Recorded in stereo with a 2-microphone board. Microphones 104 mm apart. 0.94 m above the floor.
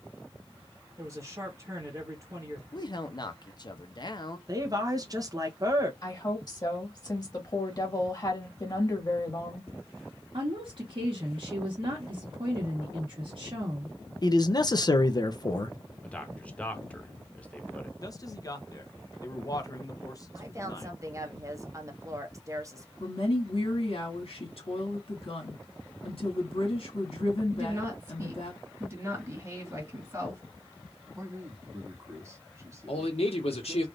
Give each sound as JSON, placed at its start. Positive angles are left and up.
{"t": 1.0, "sound": "a man speaking", "side_deg": -35, "distance_m": 1.0}
{"t": 2.7, "sound": "a woman speaking", "side_deg": 45, "distance_m": 0.7}
{"t": 4.5, "sound": "a woman speaking", "side_deg": -35, "distance_m": 0.9}
{"t": 6.0, "sound": "a woman speaking", "side_deg": 40, "distance_m": 1.8}
{"t": 10.3, "sound": "a woman speaking", "side_deg": -55, "distance_m": 1.3}
{"t": 14.2, "sound": "a man speaking", "side_deg": 40, "distance_m": 0.5}
{"t": 16.0, "sound": "a man speaking", "side_deg": 10, "distance_m": 0.9}
{"t": 18.0, "sound": "a man speaking", "side_deg": 35, "distance_m": 0.7}
{"t": 20.4, "sound": "a woman speaking", "side_deg": -30, "distance_m": 0.9}
{"t": 23.0, "sound": "a woman speaking", "side_deg": 65, "distance_m": 1.9}
{"t": 27.5, "sound": "a woman speaking", "side_deg": -35, "distance_m": 1.8}
{"t": 31.1, "sound": "a man speaking", "side_deg": -30, "distance_m": 1.5}
{"t": 32.9, "sound": "a man speaking", "side_deg": 75, "distance_m": 1.4}